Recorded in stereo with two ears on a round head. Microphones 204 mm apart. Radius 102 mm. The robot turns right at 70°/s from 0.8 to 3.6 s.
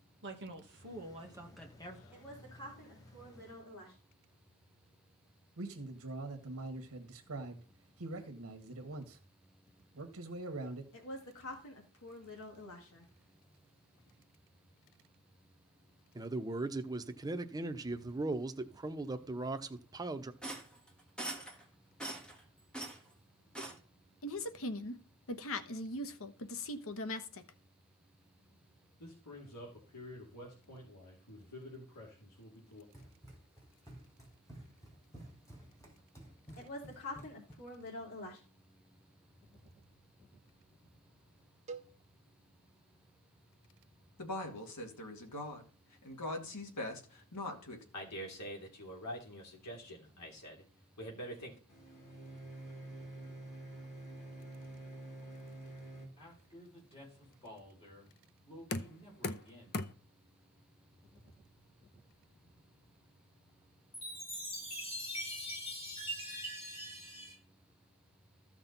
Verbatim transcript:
Like an old fool, I thought that every... It was the coffin of poor little Elisha. Reaching the drawer that the miners had described, he recognized it at once, worked his way around it. It was the coffin of poor little Elisha. In other words, it was the kinetic energy of the rolls that crumbled up the rocks with pile drive. In his opinion, the cat is a useful but deceitful domestic. This brings up a period of West Point life whose vivid impressions will be delayed. It was the coffin of poor little Elisha. The Bible says there is a God, and God sees best not to... Ex I dare say that you are right in your suggestion, I said. We had better think... After the death of Balder, Loki never again.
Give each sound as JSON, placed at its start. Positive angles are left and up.
{"t": 0.2, "sound": "a woman speaking", "azimuth_deg": -55, "distance_m": 1.8}
{"t": 2.1, "sound": "a woman speaking", "azimuth_deg": -5, "distance_m": 4.0}
{"t": 5.6, "sound": "a man speaking", "side_deg": -65, "distance_m": 1.4}
{"t": 10.9, "sound": "a woman speaking", "side_deg": 65, "distance_m": 2.0}
{"t": 16.1, "sound": "a man speaking", "side_deg": -15, "distance_m": 0.8}
{"t": 20.4, "sound": "a rattle", "side_deg": 5, "distance_m": 1.8}
{"t": 24.2, "sound": "a woman speaking", "side_deg": 65, "distance_m": 1.1}
{"t": 29.0, "sound": "a man speaking", "side_deg": 85, "distance_m": 3.0}
{"t": 32.9, "sound": "running footsteps", "side_deg": 15, "distance_m": 5.5}
{"t": 36.6, "sound": "a woman speaking", "side_deg": 75, "distance_m": 3.5}
{"t": 41.7, "sound": "a cowbell", "side_deg": -30, "distance_m": 0.8}
{"t": 44.2, "sound": "a woman speaking", "side_deg": 90, "distance_m": 2.0}
{"t": 47.9, "sound": "a man speaking", "side_deg": 80, "distance_m": 3.0}
{"t": 51.7, "sound": "a microwave", "side_deg": 75, "distance_m": 3.5}
{"t": 56.2, "sound": "a man speaking", "side_deg": 25, "distance_m": 6.0}
{"t": 58.7, "sound": "knocking", "side_deg": 45, "distance_m": 0.7}
{"t": 63.9, "sound": "a chime", "side_deg": 25, "distance_m": 7.5}